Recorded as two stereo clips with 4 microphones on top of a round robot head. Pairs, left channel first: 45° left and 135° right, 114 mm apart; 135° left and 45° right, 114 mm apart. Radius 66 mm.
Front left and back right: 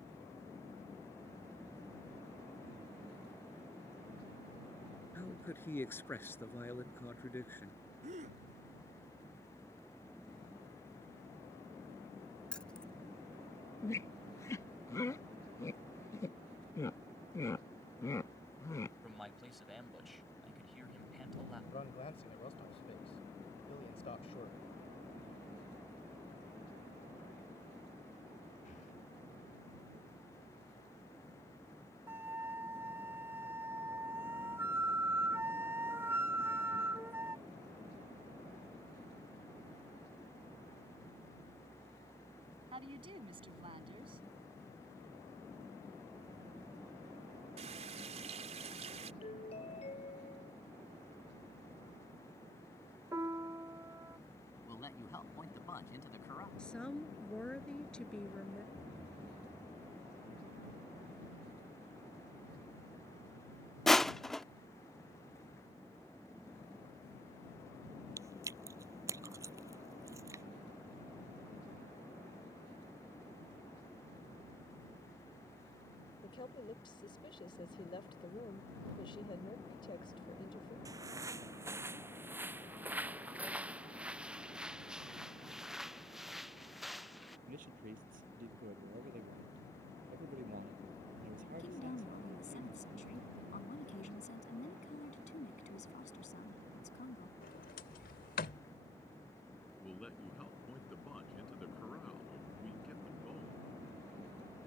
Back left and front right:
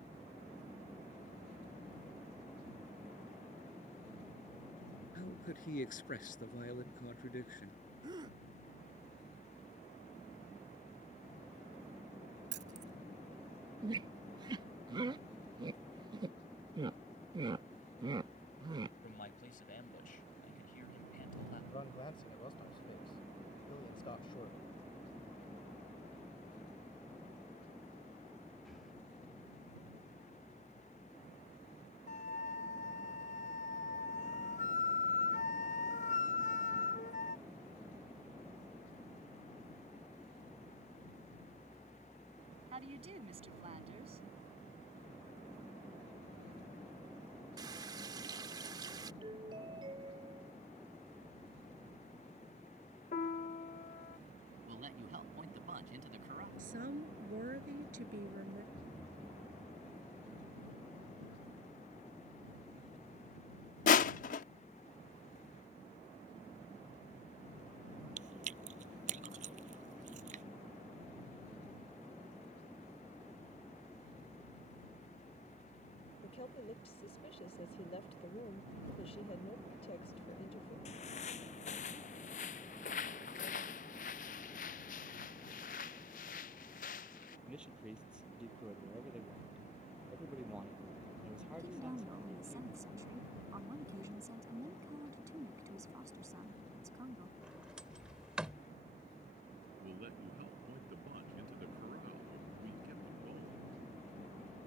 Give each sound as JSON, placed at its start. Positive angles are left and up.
{"t": 5.2, "sound": "a man speaking", "azimuth_deg": 120}
{"t": 8.0, "sound": "a gasp", "azimuth_deg": -100}
{"t": 12.5, "sound": "keys jangling", "azimuth_deg": -35}
{"t": 13.8, "sound": "a squeak", "azimuth_deg": -10}
{"t": 19.0, "sound": "a man speaking", "azimuth_deg": 140}
{"t": 21.7, "sound": "a man speaking", "azimuth_deg": 85}
{"t": 28.6, "sound": "breathing", "azimuth_deg": 45}
{"t": 32.1, "sound": "a flute", "azimuth_deg": 155}
{"t": 42.7, "sound": "a woman speaking", "azimuth_deg": -85}
{"t": 47.6, "sound": "a running tap", "azimuth_deg": -100}
{"t": 49.2, "sound": "a doorbell", "azimuth_deg": 5}
{"t": 53.1, "sound": "a piano", "azimuth_deg": 160}
{"t": 54.6, "sound": "a man speaking", "azimuth_deg": -20}
{"t": 56.6, "sound": "a woman speaking", "azimuth_deg": -35}
{"t": 58.7, "sound": "a thud", "azimuth_deg": 120}
{"t": 63.9, "sound": "crushing", "azimuth_deg": 135}
{"t": 68.2, "sound": "chewing", "azimuth_deg": -65}
{"t": 76.2, "sound": "a woman speaking", "azimuth_deg": 95}
{"t": 80.8, "sound": "footsteps", "azimuth_deg": 165}
{"t": 87.5, "sound": "a man speaking", "azimuth_deg": -130}
{"t": 91.6, "sound": "a woman speaking", "azimuth_deg": 20}
{"t": 97.4, "sound": "a sliding door", "azimuth_deg": 35}
{"t": 99.8, "sound": "a man speaking", "azimuth_deg": -40}